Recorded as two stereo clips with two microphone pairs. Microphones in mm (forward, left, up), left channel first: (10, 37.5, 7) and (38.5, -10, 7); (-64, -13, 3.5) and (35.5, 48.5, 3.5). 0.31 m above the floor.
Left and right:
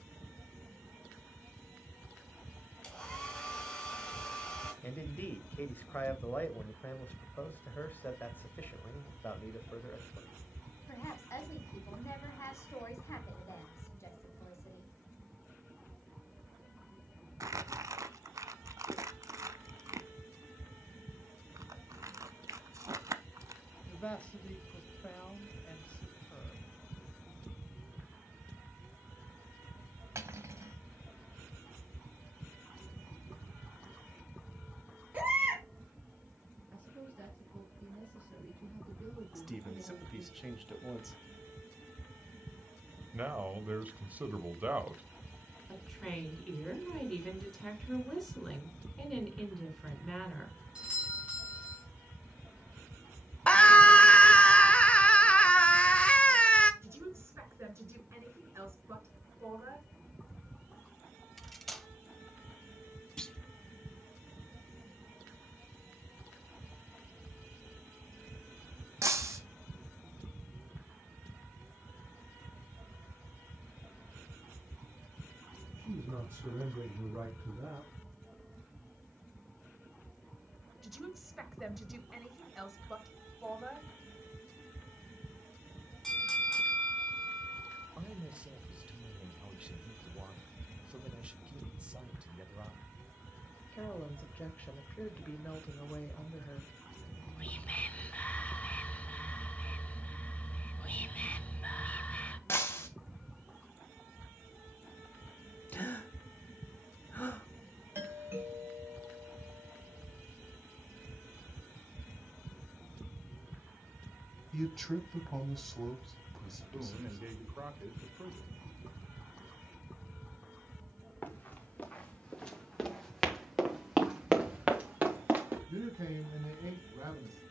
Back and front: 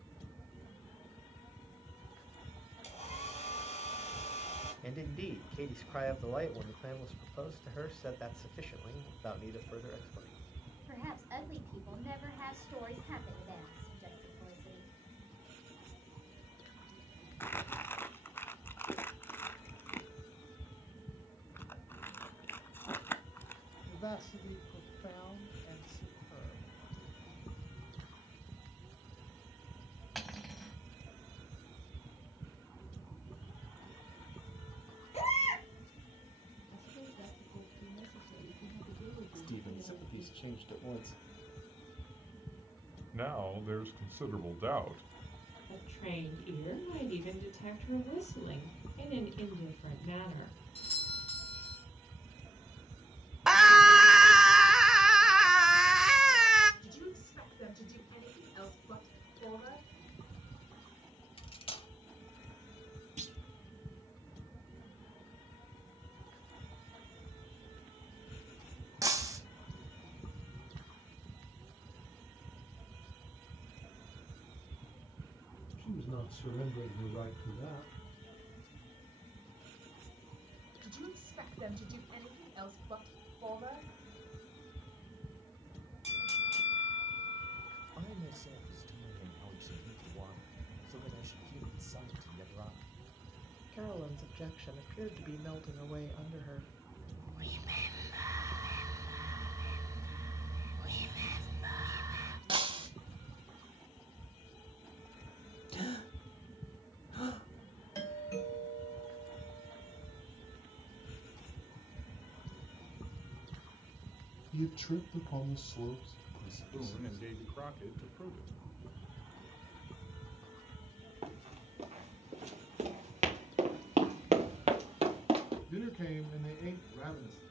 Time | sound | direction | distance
2.8 | a hair dryer | 165° right | 3.5 m
4.8 | a man speaking | 130° left | 1.2 m
10.9 | a woman speaking | 100° left | 2.5 m
17.4 | crumpling | 80° right | 0.6 m
23.9 | a man speaking | 175° left | 1.1 m
30.1 | cutlery clinking | 60° right | 1.1 m
35.1 | a baby crying | 125° right | 4.5 m
36.7 | a woman speaking | 125° right | 4 m
39.4 | a man speaking | 145° right | 1.4 m
43.1 | a man speaking | 25° right | 1.0 m
45.7 | a woman speaking | 155° right | 4 m
50.8 | a doorbell | 130° right | 4 m
53.5 | a scream | 110° left | 0.9 m
56.8 | a woman speaking | 100° right | 5 m
61.4 | cutlery clinking | 155° right | 0.9 m
63.2 | a clunk | 40° left | 0.6 m
69.0 | breaking glass | 30° right | 1.2 m
75.8 | a man speaking | 110° right | 3 m
80.8 | a woman speaking | 25° left | 1.8 m
86.0 | a bell | 160° right | 3.5 m
88.0 | a man speaking | 5° right | 1.1 m
93.7 | a woman speaking | 105° left | 1.4 m
97.0 | whispering | 75° left | 1.0 m
102.5 | breaking glass | 75° left | 0.9 m
105.7 | a gasp | straight behind | 2 m
108.0 | a doorbell | 90° right | 3 m
114.5 | a man speaking | 155° right | 2.0 m
116.7 | a man speaking | 60° right | 1.1 m
121.2 | running footsteps | 60° left | 2.5 m
125.7 | a man speaking | 75° right | 2.5 m